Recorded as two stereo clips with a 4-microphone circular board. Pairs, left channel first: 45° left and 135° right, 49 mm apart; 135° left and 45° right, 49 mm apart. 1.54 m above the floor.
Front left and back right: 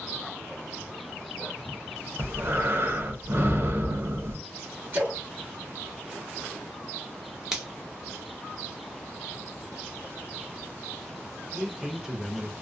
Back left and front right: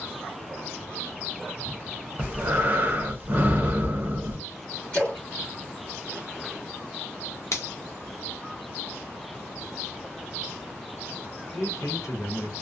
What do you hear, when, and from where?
2.2 s breathing: 100° right, 0.7 m
4.9 s a splash: 165° right, 1.3 m
7.5 s a finger snap: 150° left, 0.8 m
11.5 s a man speaking: 145° left, 0.9 m